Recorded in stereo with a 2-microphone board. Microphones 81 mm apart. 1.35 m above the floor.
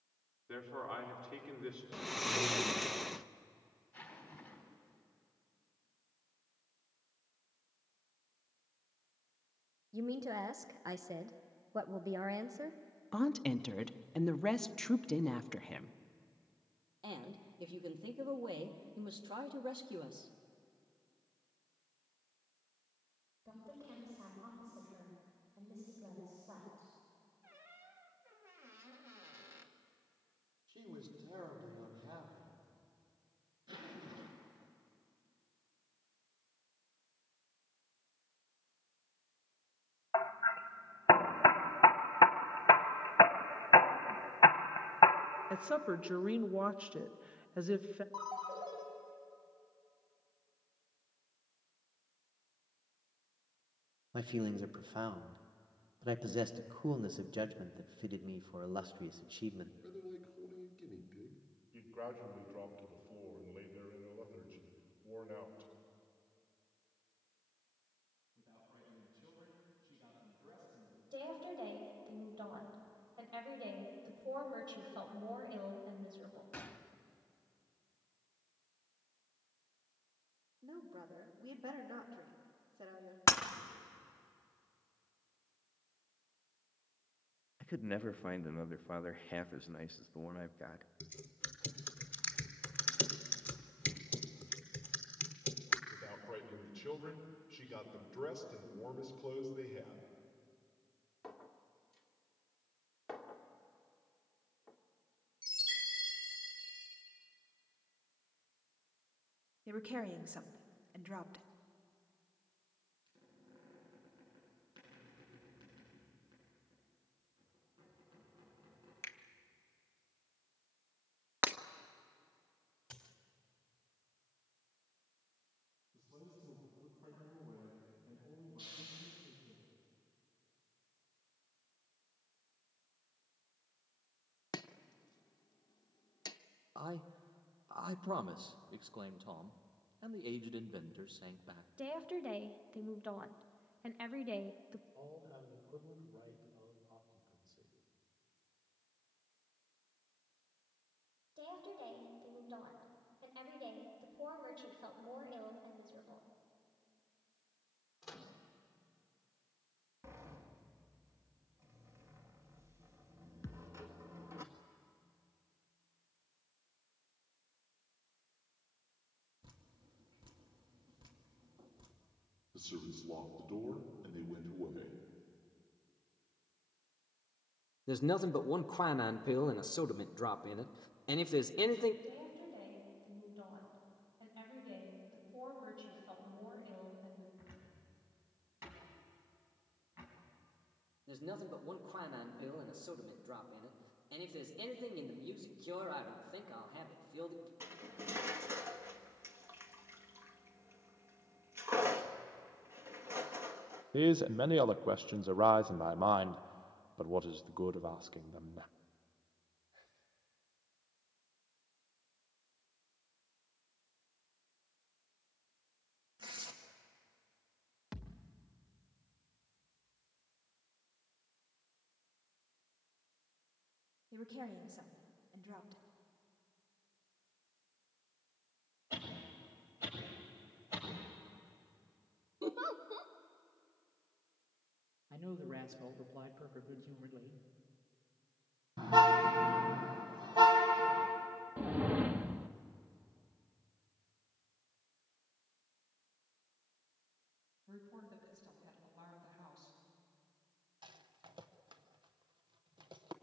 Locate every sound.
0.5 s a man speaking: 15° right (ahead or behind), 4.5 m
1.9 s snoring: centre (ahead or behind), 0.6 m
3.9 s a zipper: 15° left (ahead or behind), 3.5 m
9.9 s a woman speaking: 45° right (ahead or behind), 0.8 m
13.1 s a woman speaking: 5° left (ahead or behind), 0.7 m
17.0 s a woman speaking: 75° right (ahead or behind), 1.8 m
23.4 s a woman speaking: 40° right (ahead or behind), 6 m
27.4 s a squeak: 35° right (ahead or behind), 1.7 m
30.7 s a man speaking: 70° right (ahead or behind), 5 m
33.7 s a zipper: 75° right (ahead or behind), 4 m
40.1 s hammering: 65° left (ahead or behind), 0.8 m
45.5 s a woman speaking: 15° right (ahead or behind), 1.0 m
48.1 s a ringtone: 70° right (ahead or behind), 3.5 m
54.1 s a man speaking: 75° right (ahead or behind), 0.9 m
59.8 s a man speaking: centre (ahead or behind), 3.5 m
61.7 s a man speaking: 20° right (ahead or behind), 4.5 m
68.3 s a man speaking: 60° right (ahead or behind), 9 m
71.1 s a woman speaking: 70° right (ahead or behind), 5.5 m
76.5 s a gunshot: 15° left (ahead or behind), 1.4 m
80.6 s a woman speaking: 80° right, 2.5 m
83.3 s breaking glass: 40° left (ahead or behind), 1.1 m
87.6 s a man speaking: 15° left (ahead or behind), 0.6 m
91.0 s typing on a keyboard: 20° left (ahead or behind), 1.1 m
95.9 s a man speaking: 5° right (ahead or behind), 5 m
101.2 s a clink: 5° left (ahead or behind), 1.9 m
105.4 s a chime: 85° right, 7.5 m
109.7 s a woman speaking: 15° right (ahead or behind), 1.4 m
113.1 s a squeak: 85° right, 10 m
119.0 s a finger snap: 35° left (ahead or behind), 1.0 m
121.4 s breaking glass: 25° right (ahead or behind), 0.8 m
122.9 s a dropped coin: 10° left (ahead or behind), 2 m
125.9 s a man speaking: 50° right (ahead or behind), 9.5 m
128.6 s a hiss: 80° right, 9.5 m
134.5 s chopping: 55° left (ahead or behind), 0.7 m
136.8 s a man speaking: 80° right, 1.0 m
141.8 s a woman speaking: 15° right (ahead or behind), 1.1 m
144.9 s a man speaking: 60° right (ahead or behind), 4 m
151.4 s a woman speaking: 80° right, 5 m
158.0 s a microwave: centre (ahead or behind), 4 m
160.0 s a sliding door: 35° right (ahead or behind), 1.6 m
163.4 s a thud: 35° left (ahead or behind), 1.6 m
169.4 s dripping: 80° right, 2.0 m
172.5 s a man speaking: 80° right, 3 m
177.9 s a man speaking: 60° left (ahead or behind), 0.6 m
182.0 s a woman speaking: 80° right, 8.5 m
187.4 s a cupboard door: 35° right (ahead or behind), 4.5 m
191.1 s a man speaking: 75° right (ahead or behind), 2.5 m
197.6 s cutlery clinking: 30° right (ahead or behind), 1.2 m
203.9 s a man speaking: 75° right (ahead or behind), 0.5 m
209.7 s whispering: 70° right (ahead or behind), 3 m
216.2 s tearing paper: 85° right, 1.6 m
217.9 s a thud: 5° right (ahead or behind), 1.1 m
224.1 s a woman speaking: 65° right (ahead or behind), 2.5 m
228.9 s a whoosh: 35° right (ahead or behind), 6.5 m
232.4 s a giggle: 45° right (ahead or behind), 0.8 m
235.1 s a man speaking: 45° right (ahead or behind), 2 m
238.8 s a car horn: 75° right (ahead or behind), 3.5 m
241.6 s a whoosh: 20° right (ahead or behind), 0.7 m
247.7 s a woman speaking: 50° right (ahead or behind), 7.5 m
250.8 s a rattle: 75° right (ahead or behind), 0.8 m